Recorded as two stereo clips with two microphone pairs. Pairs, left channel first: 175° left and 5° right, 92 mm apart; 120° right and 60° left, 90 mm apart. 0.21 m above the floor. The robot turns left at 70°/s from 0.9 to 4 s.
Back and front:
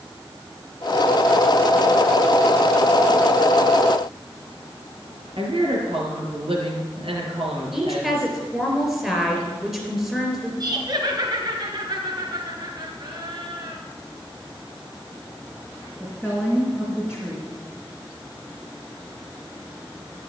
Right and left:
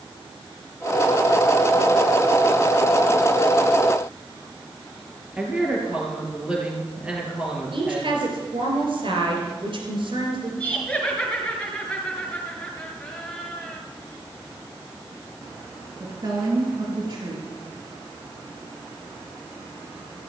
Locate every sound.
5.4 s a woman speaking: 15° right, 4 m
7.7 s a woman speaking: 80° left, 3.5 m
10.6 s laughter: 40° right, 3 m
16.0 s a woman speaking: 75° left, 2.5 m